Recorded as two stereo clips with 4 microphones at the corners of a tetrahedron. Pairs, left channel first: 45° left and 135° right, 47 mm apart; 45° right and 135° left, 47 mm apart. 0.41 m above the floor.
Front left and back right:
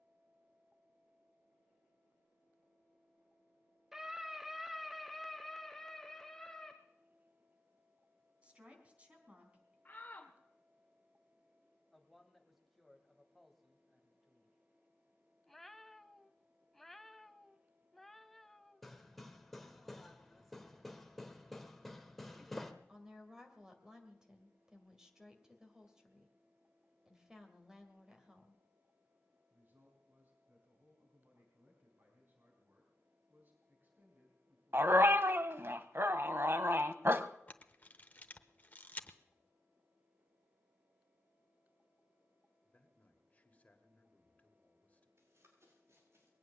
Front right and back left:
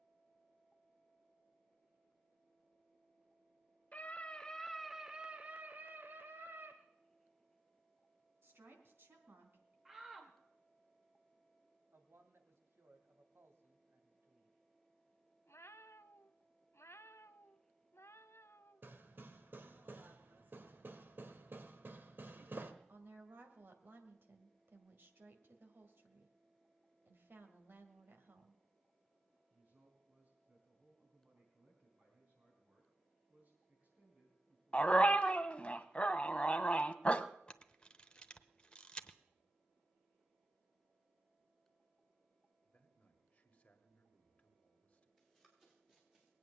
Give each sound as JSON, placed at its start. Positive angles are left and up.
{"t": 3.9, "sound": "a scream", "azimuth_deg": -60, "distance_m": 1.0}
{"t": 8.4, "sound": "a woman speaking", "azimuth_deg": 165, "distance_m": 3.5}
{"t": 9.8, "sound": "a shout", "azimuth_deg": 55, "distance_m": 1.5}
{"t": 11.9, "sound": "a man speaking", "azimuth_deg": 135, "distance_m": 1.9}
{"t": 15.5, "sound": "a cat meowing", "azimuth_deg": -40, "distance_m": 0.6}
{"t": 18.8, "sound": "hammering", "azimuth_deg": 130, "distance_m": 1.4}
{"t": 22.9, "sound": "a woman speaking", "azimuth_deg": 150, "distance_m": 2.0}
{"t": 29.5, "sound": "a man speaking", "azimuth_deg": 180, "distance_m": 4.0}
{"t": 34.7, "sound": "a dog barking", "azimuth_deg": -110, "distance_m": 0.8}
{"t": 37.5, "sound": "a camera shutter", "azimuth_deg": 10, "distance_m": 0.9}
{"t": 42.6, "sound": "a man speaking", "azimuth_deg": 0, "distance_m": 1.6}
{"t": 45.2, "sound": "running footsteps", "azimuth_deg": -140, "distance_m": 6.0}